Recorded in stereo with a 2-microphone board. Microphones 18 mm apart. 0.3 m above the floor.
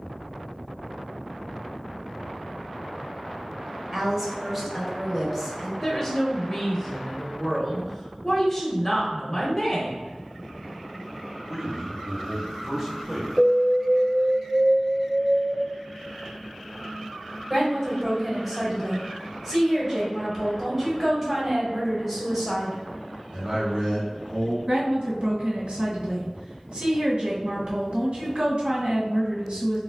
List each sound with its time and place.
3.9 s a woman speaking: 20° right (ahead or behind), 0.9 m
5.8 s a woman speaking: 20° left (ahead or behind), 0.9 m
11.5 s a man speaking: 25° right (ahead or behind), 1.0 m
13.4 s an alarm: 40° right (ahead or behind), 1.8 m
17.5 s a woman speaking: 15° right (ahead or behind), 1.5 m
23.3 s a man speaking: 30° right (ahead or behind), 1.3 m
24.7 s a woman speaking: 65° right (ahead or behind), 1.9 m